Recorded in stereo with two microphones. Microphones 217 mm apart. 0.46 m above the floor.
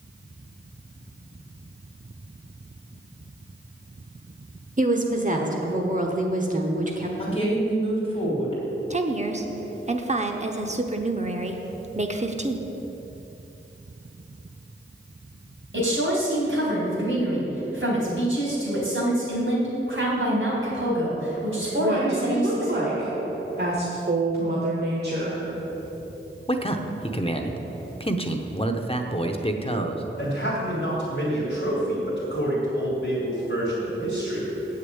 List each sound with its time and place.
4.8 s a woman speaking: 35° right (ahead or behind), 1.3 m
7.2 s a woman speaking: 25° left (ahead or behind), 3.5 m
8.9 s a woman speaking: 30° right (ahead or behind), 0.8 m
15.7 s a woman speaking: 60° right (ahead or behind), 3.5 m
21.8 s a woman speaking: 50° right (ahead or behind), 1.3 m
26.5 s a man speaking: 25° left (ahead or behind), 0.8 m
30.2 s a man speaking: 50° left (ahead or behind), 2.5 m